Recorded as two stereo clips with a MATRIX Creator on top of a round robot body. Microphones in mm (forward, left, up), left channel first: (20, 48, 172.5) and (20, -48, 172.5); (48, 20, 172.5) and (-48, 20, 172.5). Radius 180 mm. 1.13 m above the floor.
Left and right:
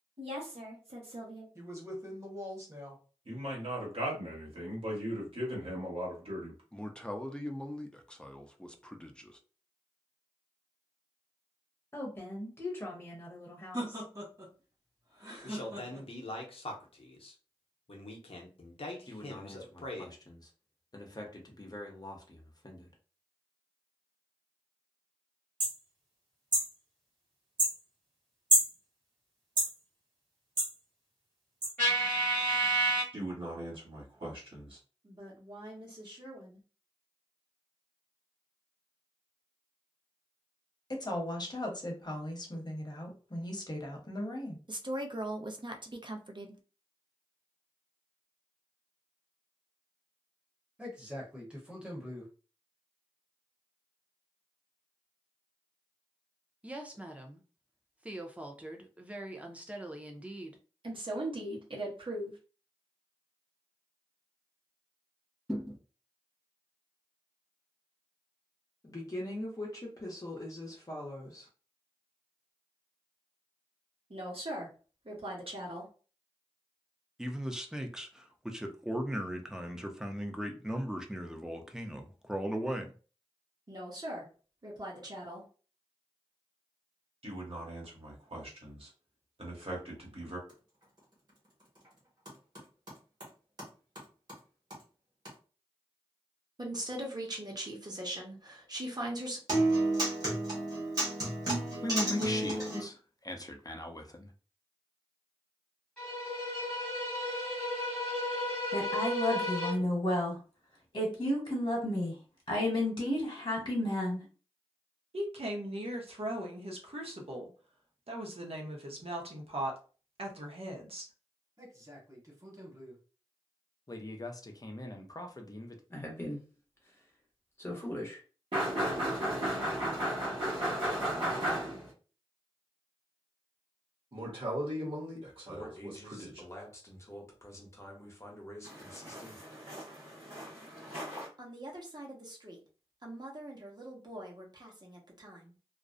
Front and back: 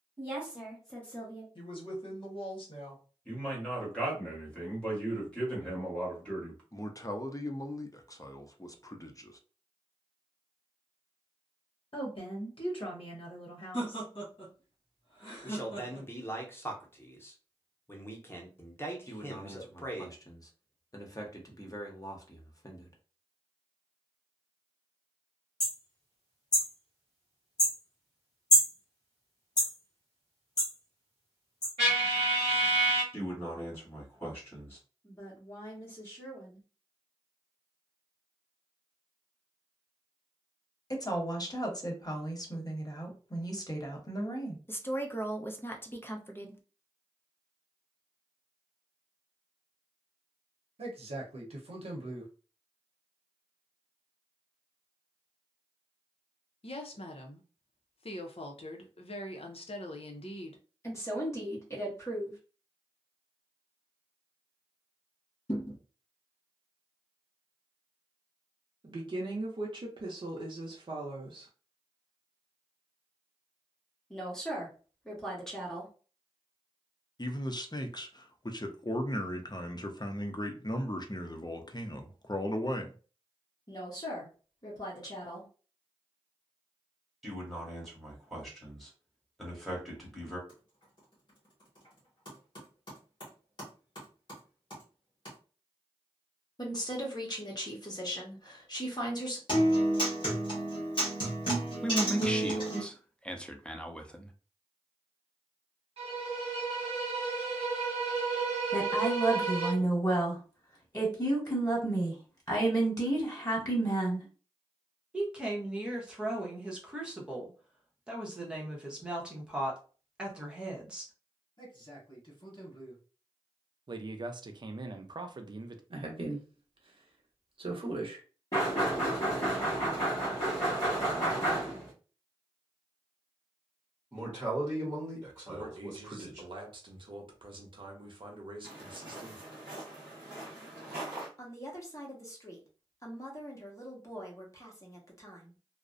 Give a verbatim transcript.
Yes, sir, said Sylvia. He was within the walls now. You might not have gotten anything, but you'd have given him a lot of dirty... Mortality among the exiles was prodigious. Oh, Ben, do draw me another little house. We shall then be like Socrates, when we can indict he him as a prey. Questions, and affected to be very lofty and offended. You would not answer my questions. But why Missus Sherwin? It's all washed out, said Polly, smoothing it out, when you stayed out in the rain. The Story Girl was not to be comforted. Exactly, to Fontainebleau. Yes, madam, Theo faltered, very unsteadily indeed. And so indeed it had proved. The beginning of which epistle is as follows. No, sir, replied the chattel. Even the snakes, which at ordinary times are found in great numbers near the volcano, crawled away. No, sir, replied the chattel. You would not answer my questions, and affected to be very... But instead of reaching the chief physician, she finds herself... We will make shields, answered Van Alwithen. That I love you I know well. If you can love me, I am indeed a happy man. He came near throwing his crucible, that was the name of his melting pot, at their heads. Exactly, to Fontainebleau. Lady Augusta came in and proffered the invitation. I have been so foolish. Mortality among the exiles was prodigious. Elapsed until at the present time we find a race consisting. On the other side of the street, a mother and her little boy were passing at the time.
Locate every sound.
0.2 s a woman speaking: 110° right, 1.2 m; by 1.4 s 55° right, 0.8 m
1.6 s a woman speaking: 30° right, 1.1 m
3.2 s a man speaking: 80° right, 1.2 m
6.7 s a man speaking: 15° left, 0.6 m
11.9 s a woman speaking: 25° left, 0.7 m
13.7 s laughter: 35° right, 1.3 m
15.4 s a man speaking: 65° left, 0.6 m
19.1 s a man speaking: 45° left, 0.7 m
25.6 s hammering: 50° right, 0.7 m
31.8 s a trumpet: 160° left, 0.9 m
33.1 s a man speaking: 65° right, 1.3 m
35.0 s a woman speaking: 55° right, 1.1 m
40.9 s a woman speaking: 45° left, 0.9 m
44.7 s a woman speaking: 65° right, 0.6 m
50.8 s a man speaking: 170° right, 0.8 m
56.6 s a woman speaking: 15° right, 0.5 m
60.8 s a woman speaking: 60° right, 0.9 m
65.5 s a thud: 5° right, 1.3 m
68.8 s a woman speaking: 140° left, 0.6 m
74.1 s a woman speaking: 85° right, 1.1 m
77.2 s a man speaking: 10° right, 0.6 m
83.7 s a woman speaking: 45° right, 0.8 m
87.2 s a man speaking: 90° right, 1.3 m
90.5 s typing on a keyboard: 45° right, 1.1 m
96.6 s a woman speaking: 45° right, 1.0 m
99.5 s a guitar: 40° right, 0.9 m
101.8 s a man speaking: 75° left, 0.7 m
106.0 s a violin: 170° left, 1.1 m
108.7 s a woman speaking: 60° left, 1.0 m
115.1 s a woman speaking: 100° right, 0.8 m
121.6 s a man speaking: 35° right, 1.5 m
123.9 s a man speaking: 140° left, 0.5 m
125.9 s a man speaking: 155° left, 0.9 m
128.5 s knocking: 60° right, 1.0 m
134.1 s a man speaking: 110° right, 1.0 m
135.4 s a man speaking: 150° left, 0.8 m
138.6 s footsteps: 35° right, 1.7 m; by 141.3 s 115° right, 1.3 m
141.4 s a woman speaking: 55° right, 1.0 m